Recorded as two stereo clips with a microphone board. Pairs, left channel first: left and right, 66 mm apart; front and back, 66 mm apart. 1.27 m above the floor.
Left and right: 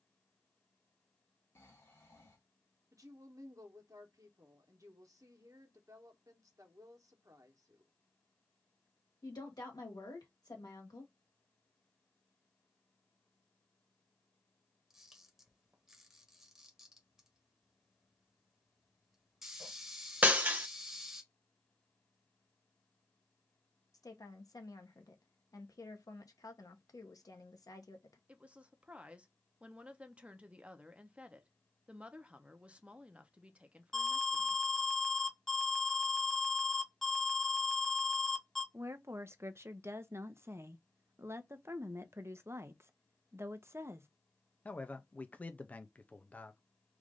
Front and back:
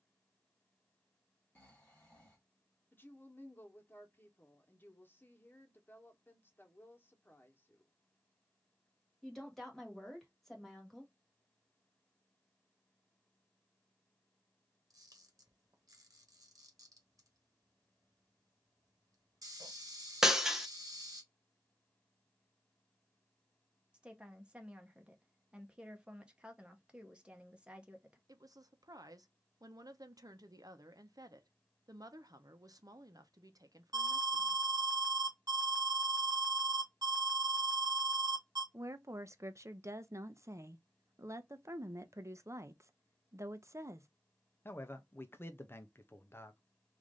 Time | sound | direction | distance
1.6 | snoring | 60° left | 1.6 m
2.9 | a woman speaking | 55° right | 1.1 m
9.2 | a woman speaking | 85° left | 1.5 m
14.9 | a camera shutter | 170° right | 1.1 m
20.2 | breaking glass | 105° right | 0.6 m
23.9 | a woman speaking | 110° left | 0.9 m
28.3 | a woman speaking | 160° right | 0.7 m
33.9 | an alarm | 175° left | 1.1 m
38.7 | a woman speaking | 135° right | 0.6 m
44.6 | a man speaking | 35° left | 0.5 m